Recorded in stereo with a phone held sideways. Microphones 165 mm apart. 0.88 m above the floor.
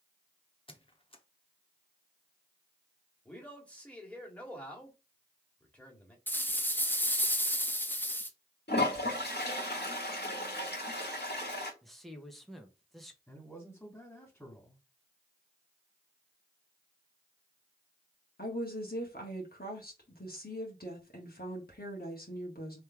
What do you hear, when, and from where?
0.7 s a squeak: 35° left (ahead or behind), 0.7 m
3.2 s a man speaking: 10° left (ahead or behind), 1.8 m
6.3 s a rattle: 10° left (ahead or behind), 0.7 m
8.7 s a toilet flushing: 85° left, 1.8 m
11.8 s a man speaking: centre (ahead or behind), 1.0 m
13.3 s a man speaking: 10° left (ahead or behind), 2 m
18.4 s a woman speaking: 70° left (ahead or behind), 1.2 m